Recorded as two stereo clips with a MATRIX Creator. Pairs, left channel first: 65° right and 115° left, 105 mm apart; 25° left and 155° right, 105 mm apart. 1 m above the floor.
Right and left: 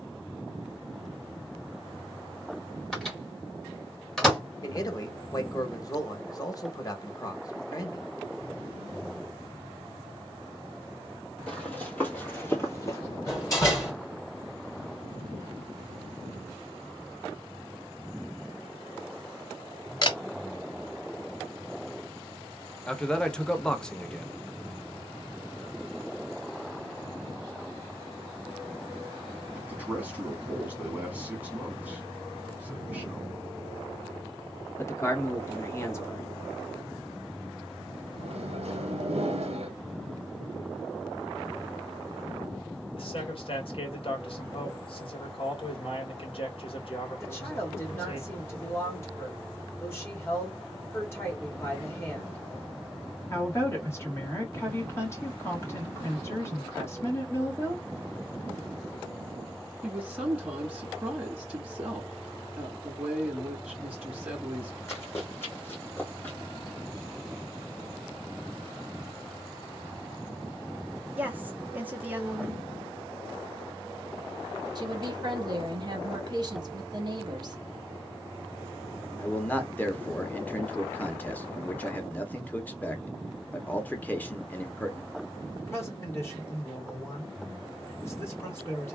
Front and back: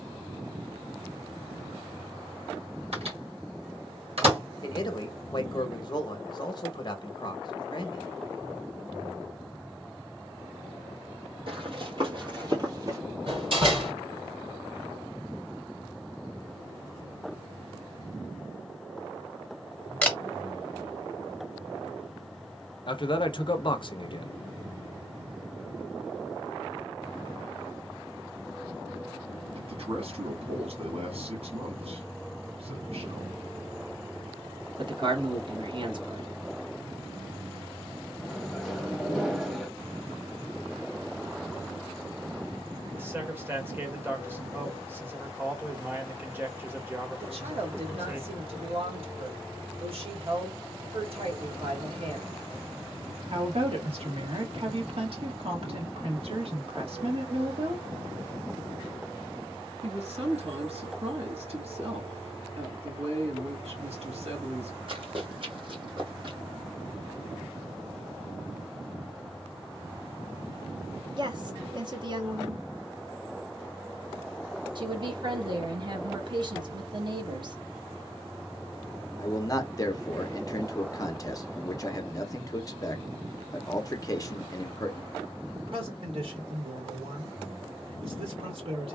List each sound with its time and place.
2.9 s a microwave: 155° right, 1.5 m
4.6 s a man speaking: 20° right, 0.9 m
11.5 s running footsteps: 150° right, 1.7 m; by 13.0 s 115° right, 1.4 m
13.3 s a door slam: 125° right, 2 m
20.0 s a camera shutter: 50° right, 1.0 m
22.9 s a man speaking: 10° left, 0.6 m
29.6 s a man speaking: 165° right, 1.5 m
34.8 s a man speaking: 125° right, 1.0 m
38.2 s a microwave: 115° left, 0.8 m
43.0 s a man speaking: 90° right, 1.4 m
47.2 s a woman speaking: 135° right, 2.0 m
53.3 s a woman speaking: 135° right, 1.6 m
59.8 s a woman speaking: 165° right, 1.3 m
64.9 s running footsteps: 130° right, 2.5 m; by 66.4 s 140° right, 1.5 m
71.2 s a woman speaking: straight behind, 0.9 m
74.8 s a woman speaking: 160° left, 1.0 m
79.2 s a man speaking: 5° right, 0.8 m
85.5 s a man speaking: 130° right, 2 m